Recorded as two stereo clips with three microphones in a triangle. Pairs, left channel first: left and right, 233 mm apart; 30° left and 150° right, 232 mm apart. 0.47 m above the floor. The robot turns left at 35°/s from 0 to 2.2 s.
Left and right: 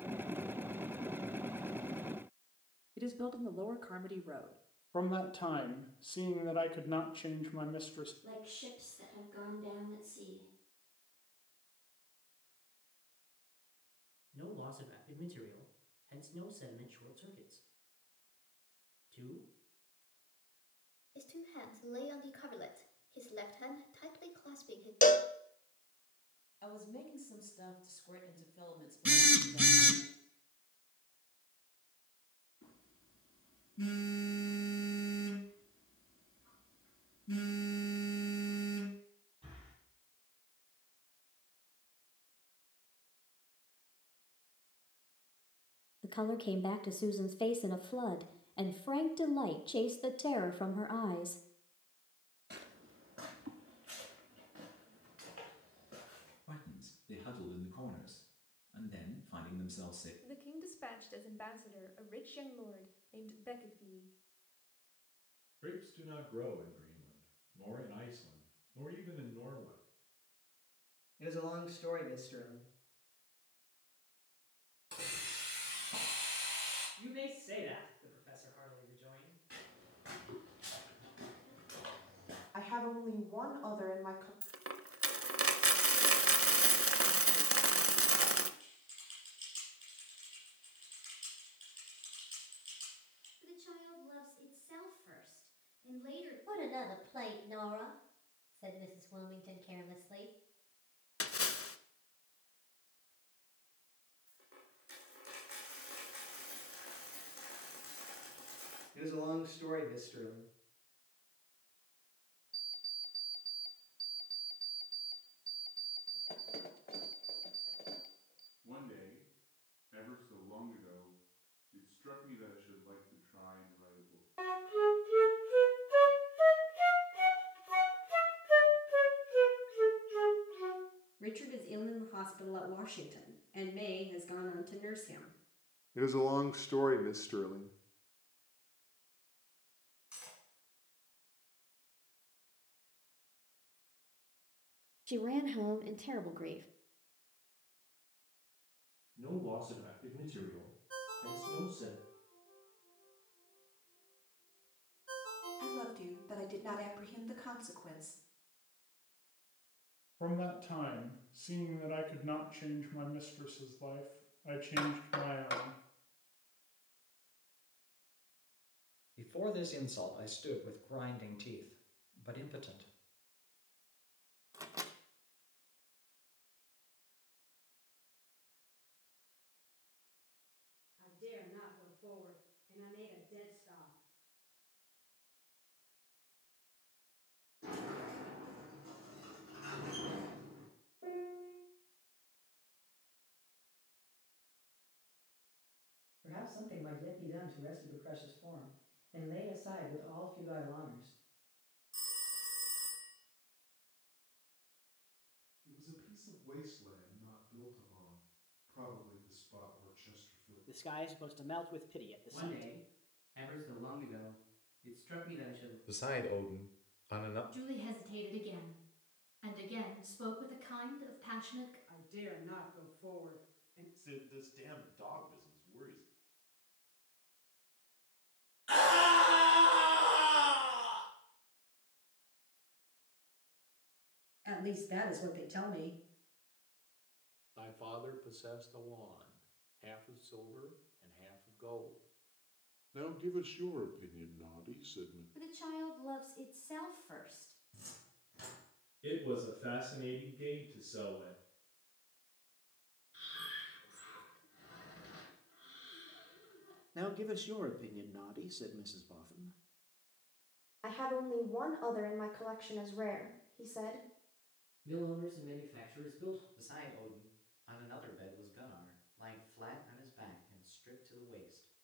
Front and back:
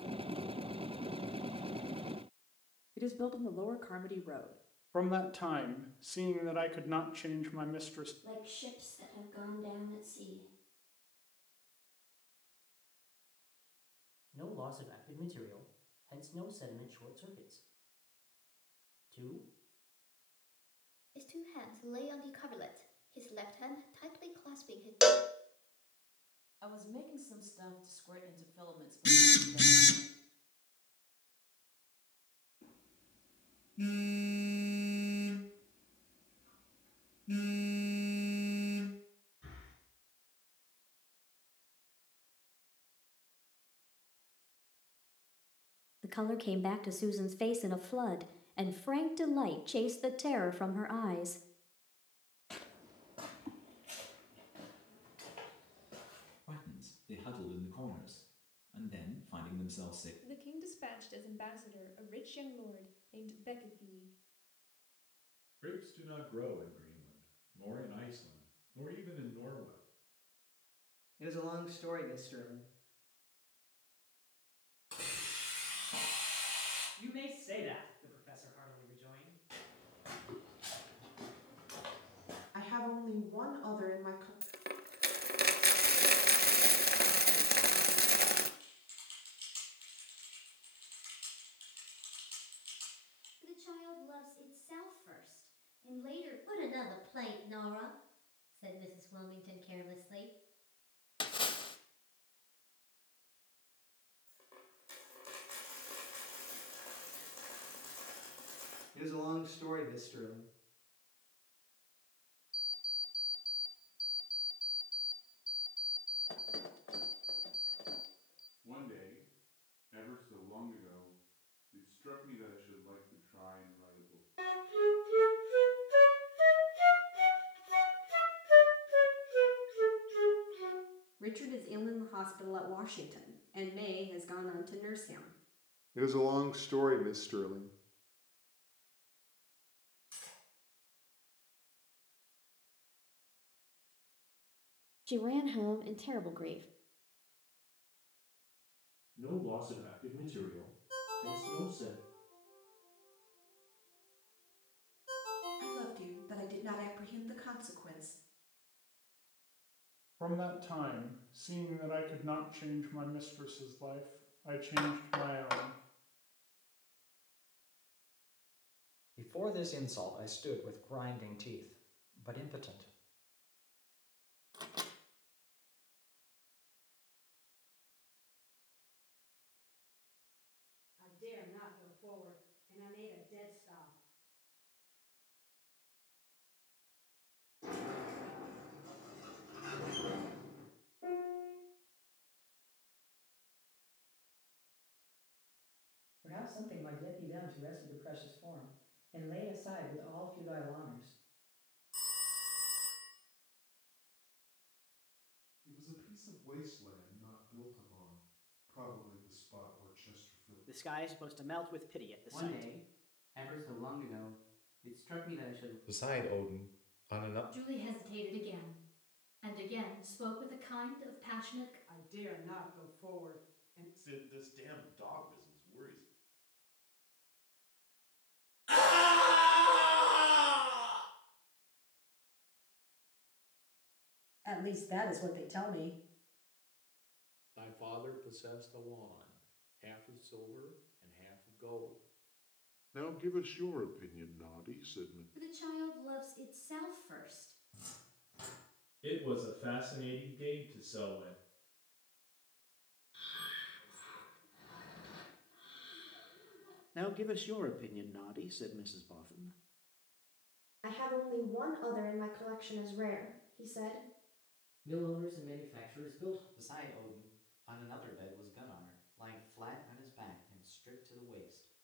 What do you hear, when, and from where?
3.0 s a woman speaking: 40° right, 0.9 m
4.9 s a man speaking: 120° left, 1.0 m
8.2 s a woman speaking: 110° right, 6.5 m
14.3 s a man speaking: 75° right, 2.5 m
21.1 s a woman speaking: 75° left, 1.8 m
25.0 s a cowbell: 125° left, 0.6 m
26.6 s a woman speaking: 140° left, 3 m
29.1 s a phone buzzing: 10° right, 0.8 m
32.6 s a phone buzzing: 80° left, 2.5 m
39.4 s breathing: 155° right, 3 m
46.0 s a woman speaking: 120° left, 0.9 m
52.5 s footsteps: 60° right, 0.9 m; by 56.4 s 100° right, 5.5 m
56.5 s a man speaking: 85° left, 2.5 m
60.2 s a woman speaking: 15° left, 1.2 m
65.6 s a man speaking: 135° right, 3.5 m
71.2 s a man speaking: 140° left, 3 m
74.9 s a hiss: 125° right, 5 m
77.0 s a man speaking: 115° right, 6 m
79.5 s footsteps: 90° right, 4.5 m; by 82.4 s 70° right, 6 m
82.5 s a woman speaking: 165° right, 4 m
84.4 s a dropped coin: 100° right, 0.6 m
88.6 s typing on a keyboard: 75° right, 6 m
93.4 s a woman speaking: 85° right, 6 m
96.5 s a woman speaking: 160° right, 2.5 m
101.2 s a splash: 95° left, 0.6 m
104.3 s a dropped coin: 85° right, 4 m
108.9 s a man speaking: 90° right, 4.5 m
112.5 s an alarm clock: 45° left, 0.9 m
118.6 s a man speaking: 105° right, 5 m
124.4 s a flute: 170° right, 1.7 m
131.2 s a woman speaking: 140° left, 4 m
135.9 s a man speaking: 155° left, 0.9 m
140.1 s cutlery clinking: 175° right, 3 m
145.1 s a woman speaking: 105° right, 0.9 m
149.2 s a man speaking: 125° right, 4.5 m
150.9 s a ringtone: 85° right, 1.6 m
155.6 s a woman speaking: 175° left, 3.5 m
160.2 s a man speaking: 140° left, 2 m
164.8 s knocking: 120° left, 3 m
169.2 s a man speaking: 105° left, 1.6 m
174.5 s a microwave: 130° right, 0.6 m
181.0 s a woman speaking: 115° right, 6.5 m
187.6 s a sliding door: 95° right, 5 m
191.0 s a piano: 115° right, 6 m
196.2 s a man speaking: 95° right, 3 m
201.9 s a phone ringing: 60° right, 2 m
205.7 s a man speaking: 100° right, 3.5 m
210.7 s a man speaking: 120° left, 0.8 m
212.3 s a man speaking: 80° right, 4.5 m
215.9 s a man speaking: 65° left, 1.2 m
217.5 s a woman speaking: 110° right, 5.5 m
221.9 s a woman speaking: 90° right, 5.5 m
224.0 s a man speaking: 130° right, 3.5 m
228.7 s a scream: 115° right, 5.5 m
234.4 s a woman speaking: 70° right, 3 m
237.6 s a man speaking: 135° right, 1.6 m
242.9 s a man speaking: 50° right, 1.1 m
245.3 s a woman speaking: 170° left, 3.5 m
247.7 s a cupboard door: 80° right, 4 m
249.0 s a man speaking: 90° right, 7 m
253.1 s breathing: 95° left, 2 m
256.9 s a man speaking: 45° right, 1.0 m
260.8 s a woman speaking: 175° left, 1.7 m
264.9 s a man speaking: 80° right, 4 m
266.6 s a man speaking: 90° right, 4 m